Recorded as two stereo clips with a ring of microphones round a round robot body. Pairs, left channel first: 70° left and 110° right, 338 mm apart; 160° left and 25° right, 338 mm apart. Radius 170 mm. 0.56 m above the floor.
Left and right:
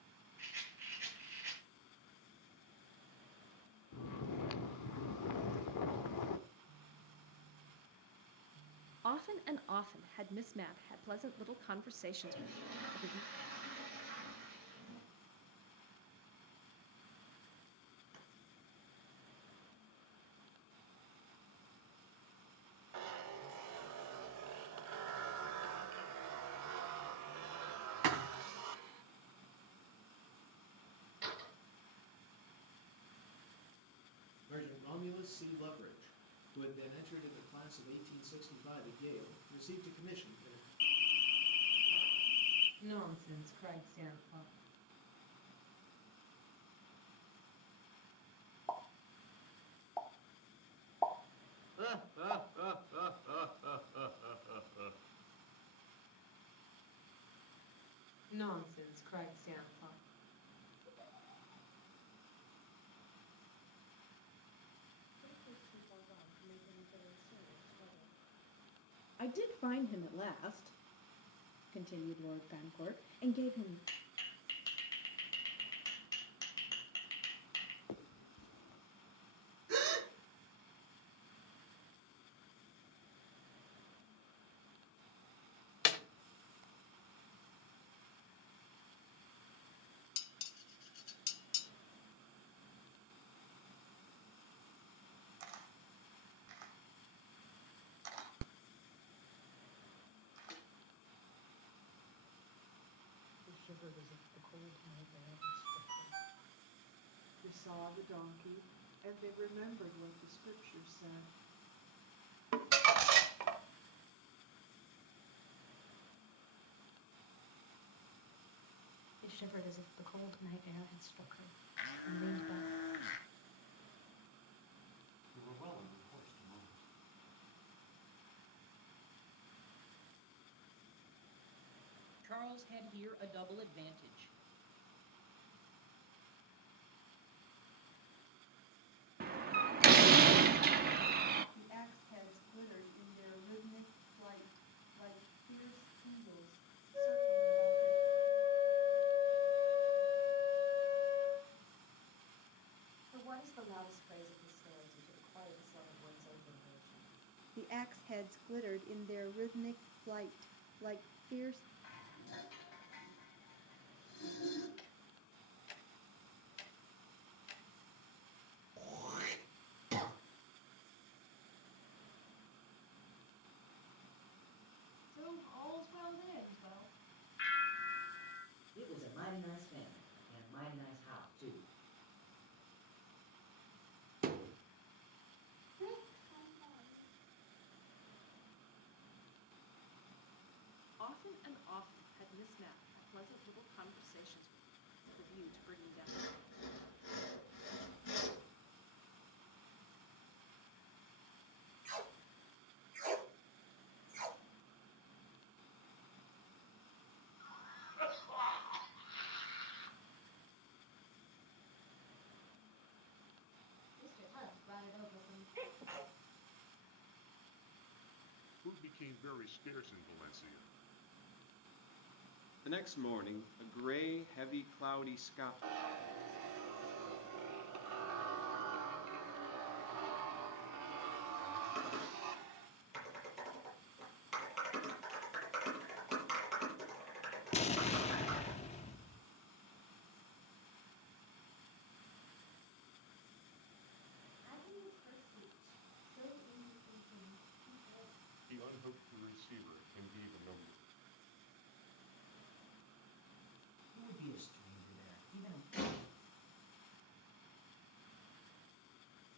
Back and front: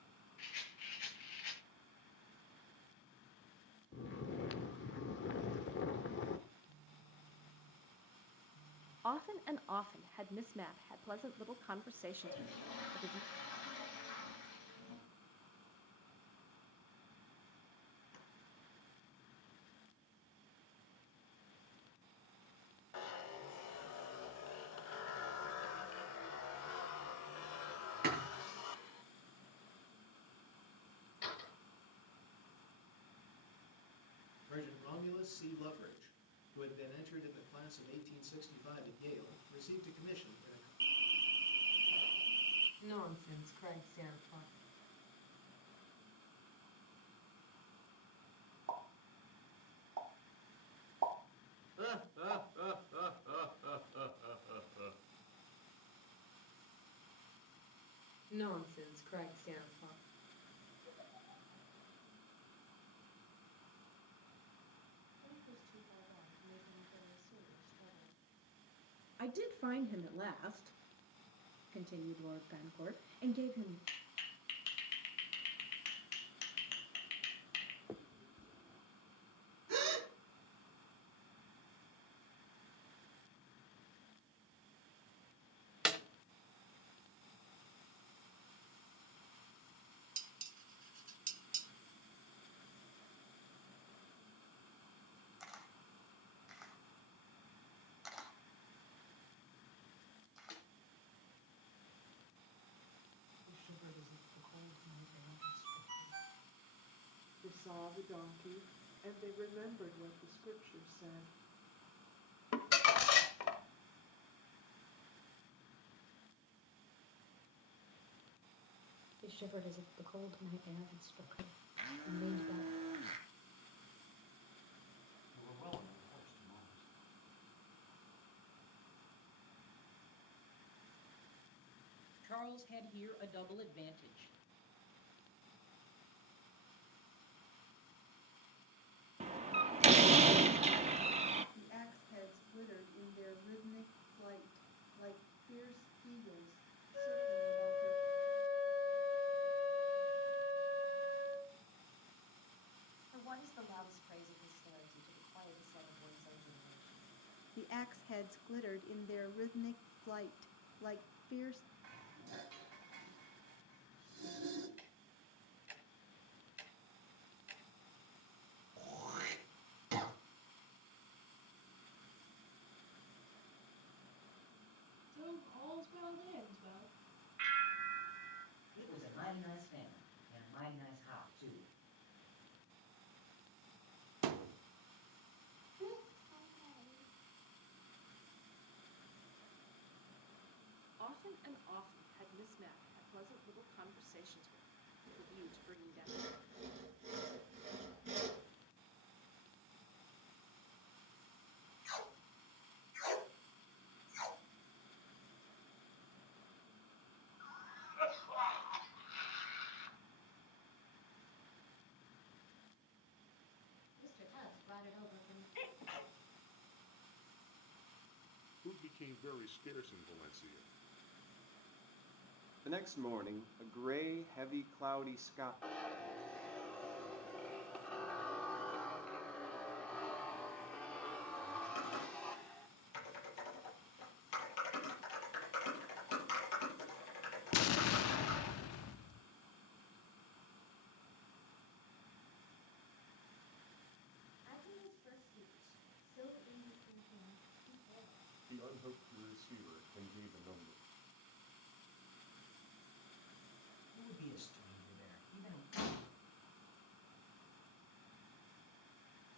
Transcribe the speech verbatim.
Often and often had Miss Mapp had pleasant little conversations with him, but the Sergeant Romulus C. Luttridge, who had been entered at the class of eighteen sixty-five at Yale, received a commission in a... Nonsense, cried Sarah Parker. Nonsense, cried Sarah Parker. It was too far gone to make any very serious struggle. I did find him at last, continued Lord Fancourt, and gave him... He shivered as if the cold night air had struck him. They saw the donkey, and they remembered what the scripture said. He shivered as if the cold night air had struck him, and leaned back. You were well on your horse tonight. Charles had here a double advantage. The axe heads glittered in their rhythmic flight, like fierce eagles circling Walter. For what is the loudest praise of hostility to the quietest love of one's own generation? The axe heads glittered in their rhythmic flight, like fierce... So all's well that ends well. It was a mighty nice family, and a mighty nice house, too. Often and often had Miss Mapp had pleasant little conversations with him, with a view to bringing down... Mister Tubbs brought it over from... Food became very scarce in Valencia. The next morning, a gray, heavy, cloudy sky... After his first speech, so eager became too pale. He unhooked the receiver and gave a number. You would be a stranger there, even a...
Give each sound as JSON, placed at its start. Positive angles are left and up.
{"t": 0.4, "sound": "a rattle", "azimuth_deg": 165, "distance_m": 8.5}
{"t": 3.9, "sound": "snoring", "azimuth_deg": 100, "distance_m": 0.9}
{"t": 6.5, "sound": "a phone buzzing", "azimuth_deg": 130, "distance_m": 4.0}
{"t": 9.0, "sound": "a woman speaking", "azimuth_deg": -100, "distance_m": 0.6}
{"t": 12.2, "sound": "a toilet flushing", "azimuth_deg": -175, "distance_m": 8.0}
{"t": 18.1, "sound": "chopping", "azimuth_deg": -165, "distance_m": 5.5}
{"t": 22.9, "sound": "a zipper", "azimuth_deg": -155, "distance_m": 0.8}
{"t": 28.0, "sound": "a thud", "azimuth_deg": -85, "distance_m": 2.0}
{"t": 31.2, "sound": "a door slam", "azimuth_deg": -175, "distance_m": 7.0}
{"t": 34.5, "sound": "a man speaking", "azimuth_deg": 140, "distance_m": 5.5}
{"t": 40.8, "sound": "an alarm", "azimuth_deg": 55, "distance_m": 0.9}
{"t": 42.8, "sound": "a woman speaking", "azimuth_deg": 180, "distance_m": 4.0}
{"t": 48.7, "sound": "a pop", "azimuth_deg": -15, "distance_m": 1.6}
{"t": 51.8, "sound": "laughter", "azimuth_deg": -70, "distance_m": 1.8}
{"t": 58.3, "sound": "a woman speaking", "azimuth_deg": 95, "distance_m": 2.5}
{"t": 60.9, "sound": "a giggle", "azimuth_deg": 160, "distance_m": 9.0}
{"t": 65.2, "sound": "a woman speaking", "azimuth_deg": 15, "distance_m": 2.5}
{"t": 69.2, "sound": "a woman speaking", "azimuth_deg": 15, "distance_m": 0.9}
{"t": 73.9, "sound": "a clap", "azimuth_deg": 145, "distance_m": 3.0}
{"t": 77.9, "sound": "a finger snap", "azimuth_deg": 60, "distance_m": 0.7}
{"t": 79.7, "sound": "a gasp", "azimuth_deg": -65, "distance_m": 1.8}
{"t": 85.8, "sound": "a snare drum", "azimuth_deg": 65, "distance_m": 1.1}
{"t": 90.2, "sound": "dishes clattering", "azimuth_deg": 45, "distance_m": 0.7}
{"t": 95.4, "sound": "a camera shutter", "azimuth_deg": -110, "distance_m": 1.7}
{"t": 100.5, "sound": "a snare drum", "azimuth_deg": 135, "distance_m": 4.0}
{"t": 103.5, "sound": "a woman speaking", "azimuth_deg": -35, "distance_m": 2.5}
{"t": 105.4, "sound": "a ringtone", "azimuth_deg": -70, "distance_m": 1.1}
{"t": 107.4, "sound": "a woman speaking", "azimuth_deg": -105, "distance_m": 1.7}
{"t": 112.5, "sound": "crumpling", "azimuth_deg": -155, "distance_m": 1.2}
{"t": 119.2, "sound": "a woman speaking", "azimuth_deg": 50, "distance_m": 1.9}
{"t": 121.8, "sound": "a blender", "azimuth_deg": 50, "distance_m": 1.9}
{"t": 125.3, "sound": "a man speaking", "azimuth_deg": 155, "distance_m": 4.5}
{"t": 132.2, "sound": "a man speaking", "azimuth_deg": -155, "distance_m": 1.6}
{"t": 139.2, "sound": "a door slam", "azimuth_deg": -75, "distance_m": 0.8}
{"t": 141.6, "sound": "a woman speaking", "azimuth_deg": 100, "distance_m": 3.5}
{"t": 146.9, "sound": "a flute", "azimuth_deg": 170, "distance_m": 4.5}
{"t": 153.1, "sound": "a woman speaking", "azimuth_deg": 170, "distance_m": 5.0}
{"t": 157.6, "sound": "a woman speaking", "azimuth_deg": -170, "distance_m": 0.8}
{"t": 161.8, "sound": "dishes clattering", "azimuth_deg": 25, "distance_m": 3.0}
{"t": 164.8, "sound": "ticking", "azimuth_deg": 60, "distance_m": 1.7}
{"t": 168.8, "sound": "throat clearing", "azimuth_deg": -45, "distance_m": 2.5}
{"t": 175.1, "sound": "a woman speaking", "azimuth_deg": 35, "distance_m": 4.0}
{"t": 177.4, "sound": "a bell", "azimuth_deg": 10, "distance_m": 1.2}
{"t": 178.8, "sound": "a man speaking", "azimuth_deg": 150, "distance_m": 9.0}
{"t": 184.2, "sound": "a thud", "azimuth_deg": -50, "distance_m": 0.7}
{"t": 185.8, "sound": "a child speaking", "azimuth_deg": -105, "distance_m": 2.5}
{"t": 191.0, "sound": "a woman speaking", "azimuth_deg": 30, "distance_m": 1.7}
{"t": 195.1, "sound": "sawing", "azimuth_deg": 50, "distance_m": 3.0}
{"t": 201.8, "sound": "tape being pulled", "azimuth_deg": 180, "distance_m": 1.7}
{"t": 207.4, "sound": "a cough", "azimuth_deg": 145, "distance_m": 5.5}
{"t": 214.0, "sound": "a woman speaking", "azimuth_deg": 155, "distance_m": 7.0}
{"t": 215.6, "sound": "a sneeze", "azimuth_deg": 165, "distance_m": 1.5}
{"t": 218.6, "sound": "a man speaking", "azimuth_deg": 90, "distance_m": 1.1}
{"t": 222.7, "sound": "a man speaking", "azimuth_deg": 55, "distance_m": 1.1}
{"t": 225.6, "sound": "a zipper", "azimuth_deg": -115, "distance_m": 1.7}
{"t": 231.8, "sound": "typing on a keyboard", "azimuth_deg": 160, "distance_m": 9.0}
{"t": 237.5, "sound": "an explosion", "azimuth_deg": 135, "distance_m": 0.5}
{"t": 244.4, "sound": "a woman speaking", "azimuth_deg": 160, "distance_m": 4.5}
{"t": 248.5, "sound": "a man speaking", "azimuth_deg": -100, "distance_m": 2.5}
{"t": 253.9, "sound": "a man speaking", "azimuth_deg": 150, "distance_m": 3.5}
{"t": 255.7, "sound": "a door slam", "azimuth_deg": 155, "distance_m": 8.5}